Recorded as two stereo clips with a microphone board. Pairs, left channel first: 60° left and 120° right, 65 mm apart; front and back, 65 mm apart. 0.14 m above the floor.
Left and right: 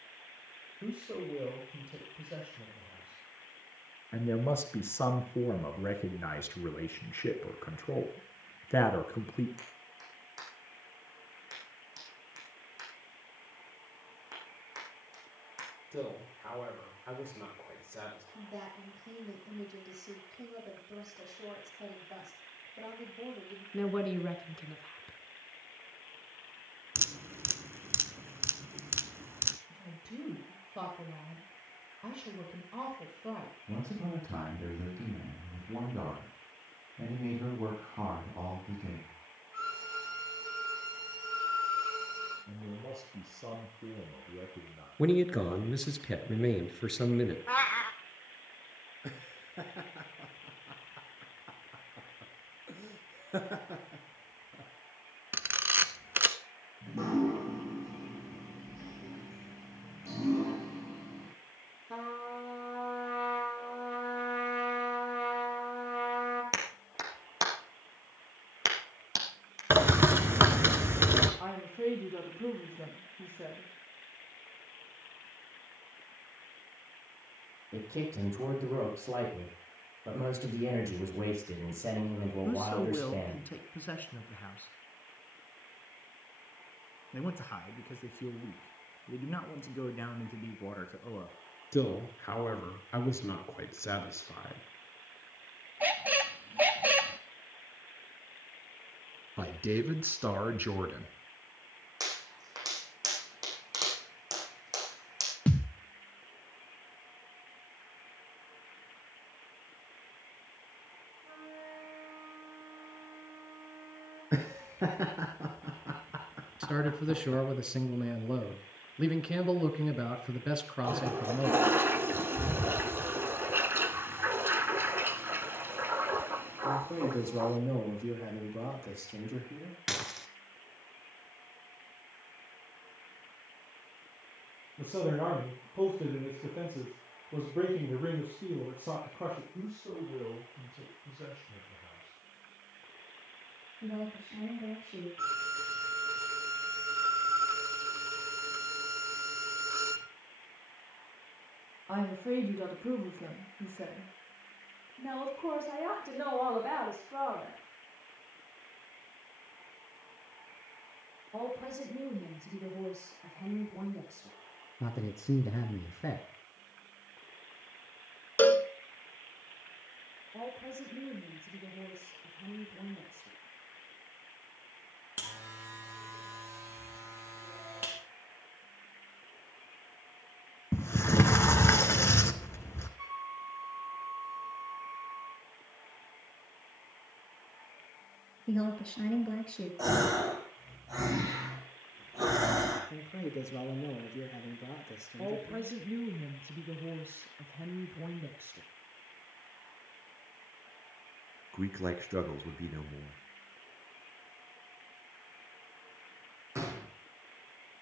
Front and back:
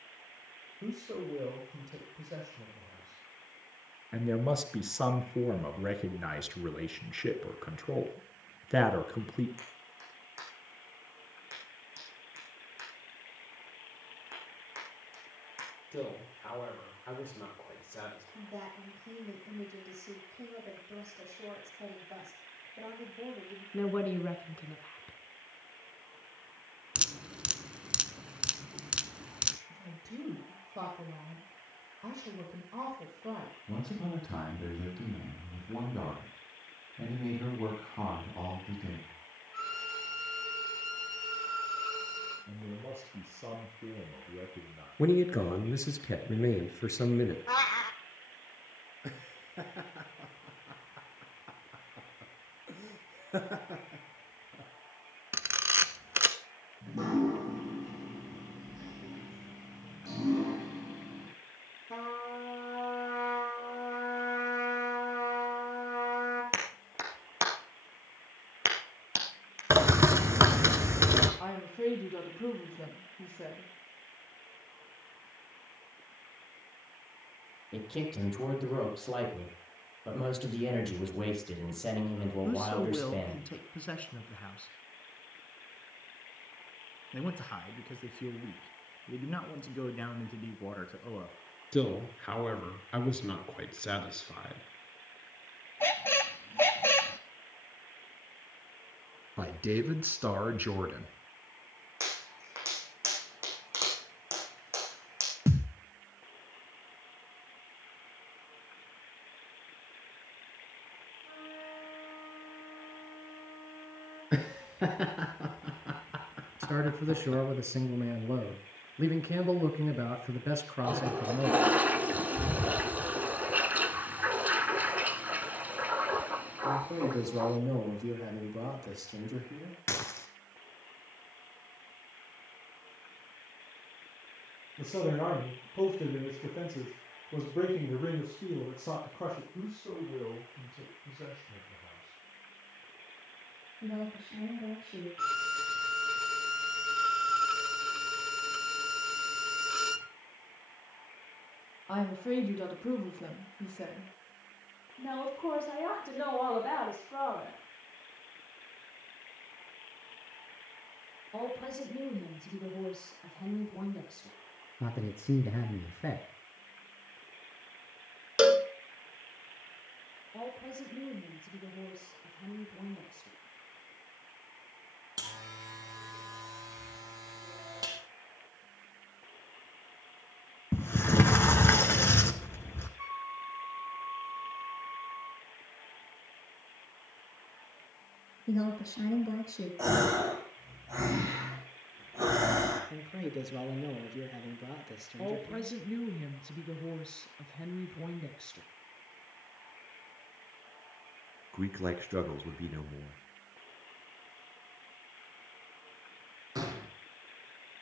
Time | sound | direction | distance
0.8 | a man speaking | 175° left | 3.5 m
4.1 | a man speaking | 95° left | 1.9 m
9.6 | a clap | 135° right | 7.5 m
15.9 | a man speaking | 65° right | 8.5 m
18.3 | a woman speaking | 135° right | 5.5 m
23.7 | a woman speaking | 15° right | 1.4 m
26.9 | dripping | 115° right | 0.6 m
29.7 | a woman speaking | 175° left | 3.5 m
33.7 | a man speaking | 80° right | 6.5 m
39.5 | a violin | 85° right | 8.5 m
42.5 | a man speaking | 130° right | 3 m
45.0 | a man speaking | 20° right | 1.7 m
47.5 | a cat meowing | 5° right | 1.0 m
49.0 | laughter | 155° right | 1.8 m
55.3 | a camera shutter | 155° right | 0.6 m
56.8 | dripping | 165° right | 9.5 m
61.9 | a trumpet | 40° right | 3 m
66.5 | a clap | 135° right | 2.5 m
69.7 | a bird | 155° right | 1.2 m
71.4 | a woman speaking | 65° right | 4.5 m
77.7 | a man speaking | 85° right | 5.5 m
82.5 | a man speaking | 45° left | 1.3 m
87.1 | a man speaking | 50° left | 1.2 m
91.7 | a man speaking | 70° left | 2 m
95.8 | a squeak | 55° right | 0.7 m
99.4 | a man speaking | 145° right | 1.3 m
102.0 | a pop | 135° right | 6 m
105.5 | a thud | 135° left | 1.3 m
111.2 | a flute | 145° right | 9.5 m
114.3 | laughter | 110° right | 1.6 m
116.6 | a man speaking | 170° left | 2.0 m
120.8 | a toilet flushing | 135° right | 0.6 m
126.6 | a man speaking | 170° right | 4.5 m
129.9 | dishes clattering | 35° right | 1.5 m
134.8 | a man speaking | 55° right | 3 m
139.5 | a man speaking | 95° right | 7.5 m
143.8 | a woman speaking | 85° right | 5.5 m
145.2 | a violin | 100° right | 0.6 m
151.9 | a woman speaking | 70° right | 4.5 m
155.0 | a woman speaking | 65° right | 7 m
161.3 | a woman speaking | 80° right | 5.5 m
164.8 | a man speaking | 40° left | 1.5 m
168.4 | a cowbell | 110° left | 0.7 m
170.3 | a woman speaking | 70° right | 3.5 m
175.2 | a buzzer | 175° right | 3 m
180.7 | a sliding door | 35° left | 1.2 m
183.0 | a flute | 135° right | 4 m
188.5 | a woman speaking | 10° right | 2.5 m
189.8 | a gasp | 140° right | 4 m
192.9 | a man speaking | 90° left | 2.5 m
195.2 | a woman speaking | 75° right | 1.8 m
201.5 | a man speaking | 145° right | 1.6 m
206.6 | a gunshot | 160° right | 2.5 m